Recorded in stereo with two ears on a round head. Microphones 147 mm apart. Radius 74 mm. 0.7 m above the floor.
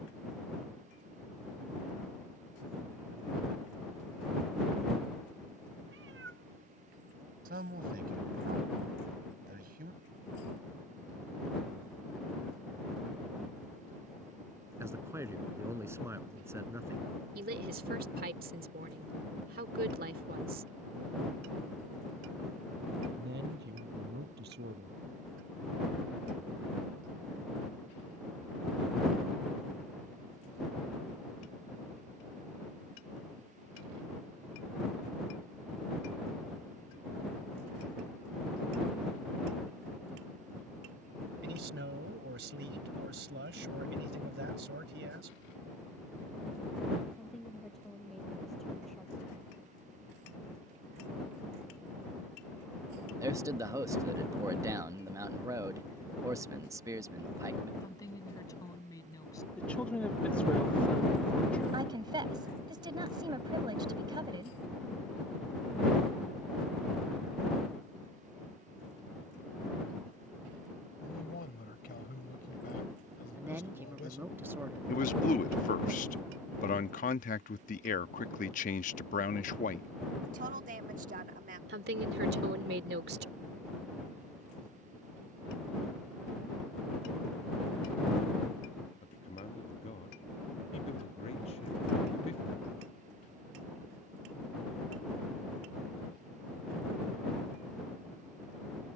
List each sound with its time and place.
5.9 s a cat meowing: 80° right
7.5 s a man speaking: 60° right (ahead or behind)
14.8 s a man speaking: 15° right (ahead or behind)
17.4 s a woman speaking: 60° right (ahead or behind)
23.1 s a man speaking: 70° right (ahead or behind)
41.4 s a man speaking: 75° right (ahead or behind)
47.2 s a woman speaking: centre (ahead or behind)
53.2 s a man speaking: 20° right (ahead or behind)
57.8 s a woman speaking: 20° left (ahead or behind)
59.6 s a woman speaking: 10° left (ahead or behind)
61.7 s a woman speaking: 25° right (ahead or behind)
71.0 s a man speaking: 60° left (ahead or behind)
73.4 s a man speaking: 15° right (ahead or behind)
74.9 s a man speaking: 50° left (ahead or behind)
80.2 s a woman speaking: 50° right (ahead or behind)
81.7 s a woman speaking: 65° right (ahead or behind)
89.0 s a man speaking: 40° left (ahead or behind)